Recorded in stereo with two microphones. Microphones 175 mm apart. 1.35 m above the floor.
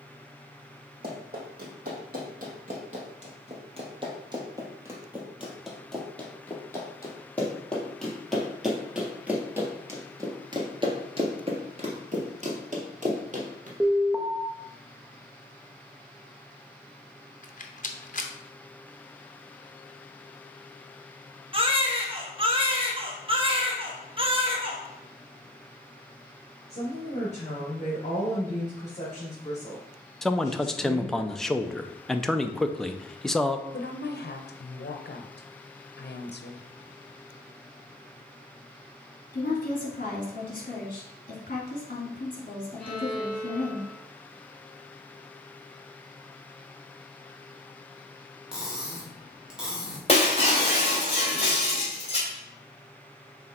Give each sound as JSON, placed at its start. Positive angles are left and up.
{"t": 1.0, "sound": "running footsteps", "side_deg": -60, "distance_m": 3.0}
{"t": 7.4, "sound": "running footsteps", "side_deg": 10, "distance_m": 2.5}
{"t": 13.8, "sound": "an alarm", "side_deg": -15, "distance_m": 0.9}
{"t": 17.4, "sound": "a rattle", "side_deg": 50, "distance_m": 0.8}
{"t": 21.5, "sound": "a baby crying", "side_deg": -30, "distance_m": 1.1}
{"t": 26.7, "sound": "a woman speaking", "side_deg": 40, "distance_m": 2.5}
{"t": 30.2, "sound": "a man speaking", "side_deg": 5, "distance_m": 0.5}
{"t": 33.7, "sound": "a woman speaking", "side_deg": 70, "distance_m": 0.9}
{"t": 39.3, "sound": "a woman speaking", "side_deg": 55, "distance_m": 2.5}
{"t": 42.8, "sound": "a violin", "side_deg": 5, "distance_m": 2.0}
{"t": 48.5, "sound": "cutlery clinking", "side_deg": -5, "distance_m": 1.8}
{"t": 50.1, "sound": "breaking glass", "side_deg": 35, "distance_m": 3.0}